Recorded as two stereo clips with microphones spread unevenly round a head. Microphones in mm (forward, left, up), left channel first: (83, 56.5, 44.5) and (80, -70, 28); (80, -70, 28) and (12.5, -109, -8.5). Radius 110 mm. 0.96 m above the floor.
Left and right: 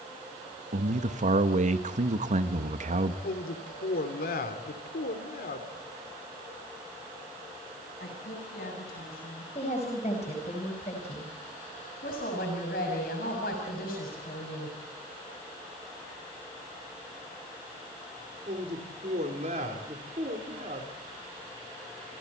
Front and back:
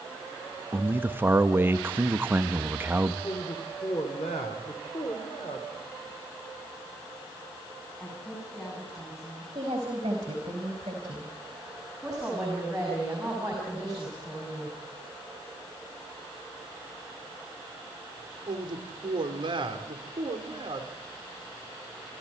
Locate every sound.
0.7 s a man speaking: 100° right, 1.3 m
3.2 s a man speaking: 95° left, 2.5 m
8.0 s a woman speaking: 115° left, 9 m
9.6 s a woman speaking: 150° left, 4.5 m
12.0 s a woman speaking: 125° left, 6 m
18.5 s a man speaking: 140° right, 3.5 m